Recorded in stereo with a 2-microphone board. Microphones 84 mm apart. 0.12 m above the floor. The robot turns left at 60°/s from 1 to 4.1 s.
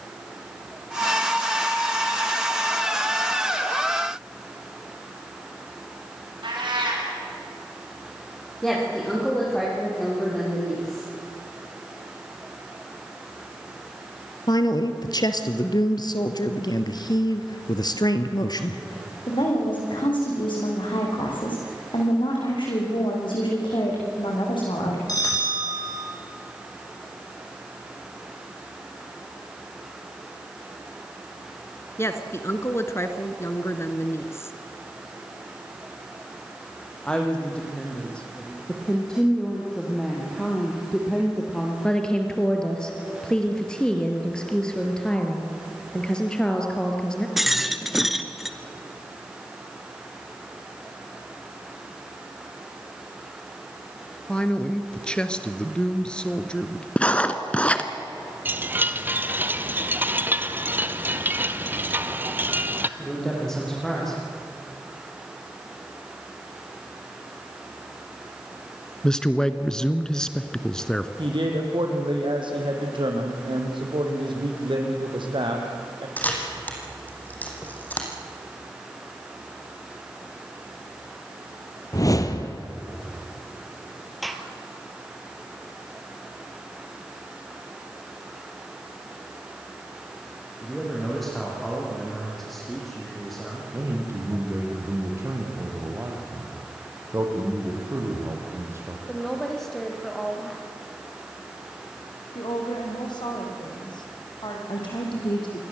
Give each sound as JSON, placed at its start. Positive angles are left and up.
{"t": 6.4, "sound": "a cat meowing", "side_deg": -65, "distance_m": 8.5}
{"t": 8.6, "sound": "a woman speaking", "side_deg": 10, "distance_m": 7.0}
{"t": 14.5, "sound": "a man speaking", "side_deg": 50, "distance_m": 2.0}
{"t": 19.3, "sound": "a woman speaking", "side_deg": 70, "distance_m": 8.5}
{"t": 25.1, "sound": "a bell", "side_deg": 50, "distance_m": 8.0}
{"t": 32.0, "sound": "a woman speaking", "side_deg": 30, "distance_m": 1.4}
{"t": 37.0, "sound": "a woman speaking", "side_deg": 10, "distance_m": 4.5}
{"t": 38.7, "sound": "a woman speaking", "side_deg": 10, "distance_m": 3.5}
{"t": 41.8, "sound": "a woman speaking", "side_deg": 10, "distance_m": 2.5}
{"t": 47.4, "sound": "a rattle", "side_deg": -5, "distance_m": 1.2}
{"t": 54.3, "sound": "a man speaking", "side_deg": 10, "distance_m": 1.6}
{"t": 57.0, "sound": "writing", "side_deg": 15, "distance_m": 1.3}
{"t": 58.5, "sound": "a chime", "side_deg": -20, "distance_m": 0.8}
{"t": 63.0, "sound": "a man speaking", "side_deg": 5, "distance_m": 5.5}
{"t": 69.0, "sound": "a man speaking", "side_deg": 5, "distance_m": 1.1}
{"t": 71.2, "sound": "a man speaking", "side_deg": -70, "distance_m": 4.5}
{"t": 76.2, "sound": "a camera shutter", "side_deg": 20, "distance_m": 4.0}
{"t": 81.9, "sound": "a whoosh", "side_deg": 45, "distance_m": 1.6}
{"t": 84.2, "sound": "a gunshot", "side_deg": 0, "distance_m": 2.0}
{"t": 90.6, "sound": "a man speaking", "side_deg": 0, "distance_m": 5.5}
{"t": 93.7, "sound": "a man speaking", "side_deg": -35, "distance_m": 5.0}
{"t": 99.1, "sound": "a woman speaking", "side_deg": 5, "distance_m": 5.0}
{"t": 102.3, "sound": "a woman speaking", "side_deg": 60, "distance_m": 5.5}
{"t": 104.7, "sound": "a woman speaking", "side_deg": 70, "distance_m": 4.5}